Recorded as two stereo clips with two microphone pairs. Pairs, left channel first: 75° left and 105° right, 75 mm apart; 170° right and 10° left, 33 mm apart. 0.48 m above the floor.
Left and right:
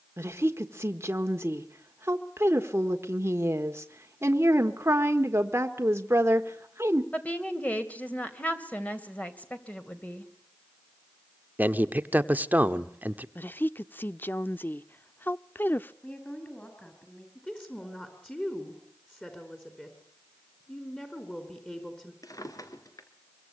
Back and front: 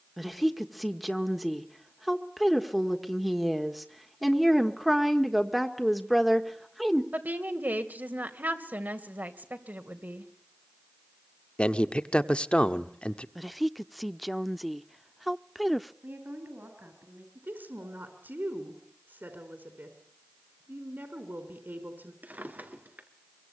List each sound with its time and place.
0.2 s a woman speaking: 80° right, 1.5 m
7.1 s a woman speaking: 10° left, 3 m
11.6 s a man speaking: 150° right, 1.2 m
13.3 s a woman speaking: 90° left, 0.7 m
16.0 s a woman speaking: 5° left, 7.5 m
17.4 s a woman speaking: straight ahead, 4.5 m
22.2 s a drawer: 35° left, 3 m